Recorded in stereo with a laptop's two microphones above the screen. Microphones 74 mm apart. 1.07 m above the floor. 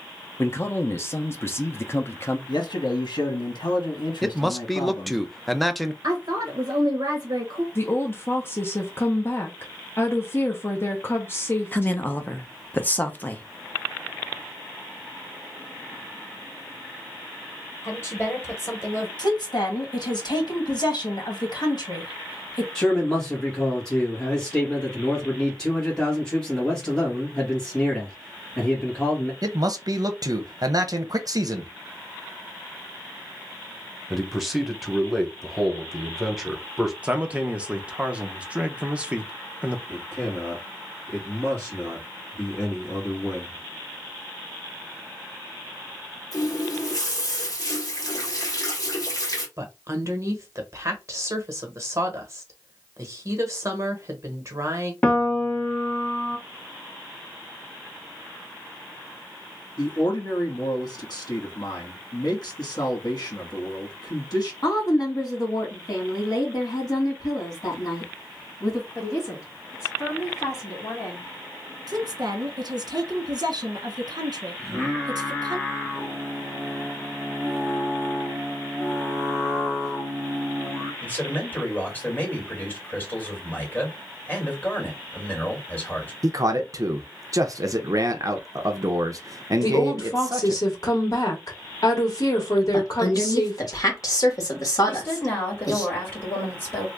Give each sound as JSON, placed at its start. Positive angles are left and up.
{"t": 0.4, "sound": "a man speaking", "side_deg": 35, "distance_m": 0.6}
{"t": 2.5, "sound": "a man speaking", "side_deg": 70, "distance_m": 1.3}
{"t": 4.2, "sound": "a man speaking", "side_deg": 0, "distance_m": 0.6}
{"t": 6.0, "sound": "a woman speaking", "side_deg": -55, "distance_m": 1.4}
{"t": 7.8, "sound": "a woman speaking", "side_deg": 30, "distance_m": 0.9}
{"t": 11.7, "sound": "a woman speaking", "side_deg": 25, "distance_m": 0.9}
{"t": 17.8, "sound": "a woman speaking", "side_deg": 25, "distance_m": 0.8}
{"t": 19.2, "sound": "a woman speaking", "side_deg": 65, "distance_m": 1.6}
{"t": 22.8, "sound": "a man speaking", "side_deg": 10, "distance_m": 2.0}
{"t": 29.4, "sound": "a man speaking", "side_deg": -55, "distance_m": 0.6}
{"t": 34.1, "sound": "a man speaking", "side_deg": 0, "distance_m": 0.8}
{"t": 37.0, "sound": "a man speaking", "side_deg": -15, "distance_m": 0.8}
{"t": 39.9, "sound": "a man speaking", "side_deg": 25, "distance_m": 2.0}
{"t": 46.3, "sound": "a running tap", "side_deg": 50, "distance_m": 1.6}
{"t": 49.6, "sound": "a woman speaking", "side_deg": -40, "distance_m": 1.3}
{"t": 55.0, "sound": "a piano", "side_deg": 15, "distance_m": 0.8}
{"t": 59.8, "sound": "a man speaking", "side_deg": 60, "distance_m": 2.0}
{"t": 64.6, "sound": "a woman speaking", "side_deg": 55, "distance_m": 2.0}
{"t": 69.0, "sound": "a woman speaking", "side_deg": 35, "distance_m": 2.0}
{"t": 71.9, "sound": "a woman speaking", "side_deg": -60, "distance_m": 1.1}
{"t": 74.6, "sound": "singing", "side_deg": 0, "distance_m": 1.3}
{"t": 81.0, "sound": "a man speaking", "side_deg": 20, "distance_m": 2.5}
{"t": 86.2, "sound": "a man speaking", "side_deg": -50, "distance_m": 0.6}
{"t": 89.6, "sound": "a woman speaking", "side_deg": 50, "distance_m": 1.9}
{"t": 92.7, "sound": "a woman speaking", "side_deg": 50, "distance_m": 1.8}
{"t": 94.9, "sound": "a woman speaking", "side_deg": 25, "distance_m": 2.5}